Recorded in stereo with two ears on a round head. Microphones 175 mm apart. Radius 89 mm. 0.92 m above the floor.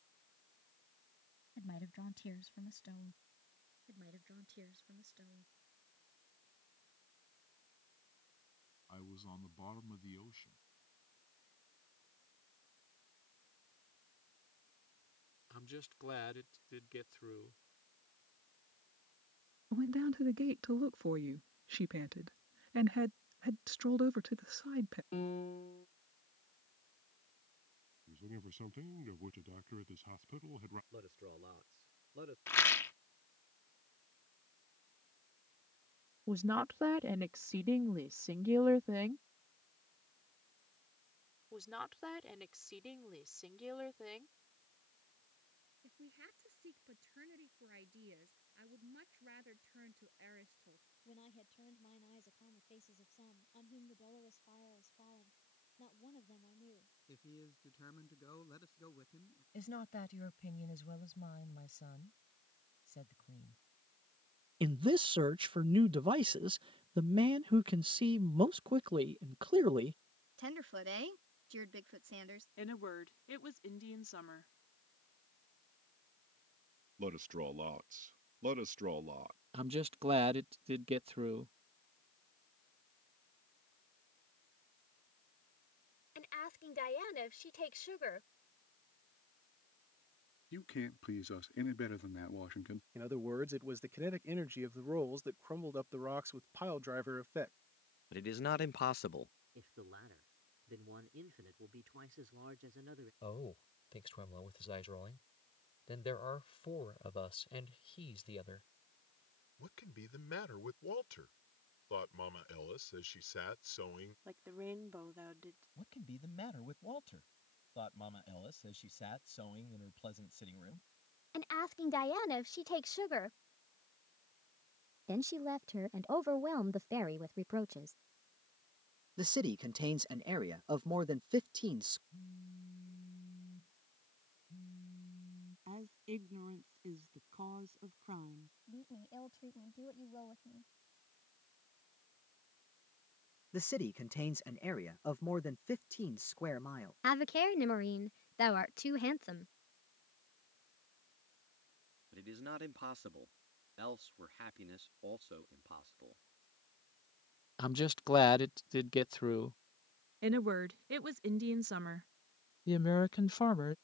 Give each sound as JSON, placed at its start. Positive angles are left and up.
{"t": 1.6, "sound": "a woman speaking", "side_deg": 60}
{"t": 3.9, "sound": "a woman speaking", "side_deg": -55}
{"t": 8.9, "sound": "a man speaking", "side_deg": 25}
{"t": 15.5, "sound": "a man speaking", "side_deg": 80}
{"t": 19.7, "sound": "a woman speaking", "side_deg": -70}
{"t": 25.1, "sound": "a piano", "side_deg": 35}
{"t": 28.1, "sound": "a man speaking", "side_deg": -40}
{"t": 30.9, "sound": "a man speaking", "side_deg": -55}
{"t": 32.5, "sound": "a rattle", "side_deg": 10}
{"t": 36.3, "sound": "a woman speaking", "side_deg": -15}
{"t": 41.5, "sound": "a woman speaking", "side_deg": 0}
{"t": 45.8, "sound": "a woman speaking", "side_deg": -60}
{"t": 51.0, "sound": "a woman speaking", "side_deg": 35}
{"t": 57.1, "sound": "a man speaking", "side_deg": 20}
{"t": 59.5, "sound": "a woman speaking", "side_deg": 45}
{"t": 64.6, "sound": "a man speaking", "side_deg": -25}
{"t": 70.4, "sound": "a woman speaking", "side_deg": -65}
{"t": 72.6, "sound": "a woman speaking", "side_deg": 70}
{"t": 77.0, "sound": "a man speaking", "side_deg": -45}
{"t": 79.5, "sound": "a man speaking", "side_deg": -35}
{"t": 86.2, "sound": "a woman speaking", "side_deg": 50}
{"t": 90.5, "sound": "a man speaking", "side_deg": 70}
{"t": 93.0, "sound": "a man speaking", "side_deg": -15}
{"t": 98.1, "sound": "a man speaking", "side_deg": 55}
{"t": 99.5, "sound": "a man speaking", "side_deg": -70}
{"t": 103.2, "sound": "a man speaking", "side_deg": 30}
{"t": 109.6, "sound": "a man speaking", "side_deg": 80}
{"t": 114.2, "sound": "a woman speaking", "side_deg": -10}
{"t": 115.8, "sound": "a man speaking", "side_deg": 30}
{"t": 121.3, "sound": "a woman speaking", "side_deg": 20}
{"t": 125.1, "sound": "a woman speaking", "side_deg": -15}
{"t": 129.2, "sound": "a man speaking", "side_deg": -25}
{"t": 132.1, "sound": "a phone buzzing", "side_deg": 35}
{"t": 135.7, "sound": "a woman speaking", "side_deg": -35}
{"t": 138.7, "sound": "a woman speaking", "side_deg": 20}
{"t": 143.5, "sound": "a man speaking", "side_deg": 10}
{"t": 147.0, "sound": "a woman speaking", "side_deg": 50}
{"t": 152.1, "sound": "a man speaking", "side_deg": -65}
{"t": 157.6, "sound": "a man speaking", "side_deg": 25}
{"t": 160.2, "sound": "a woman speaking", "side_deg": -60}
{"t": 162.7, "sound": "a woman speaking", "side_deg": 25}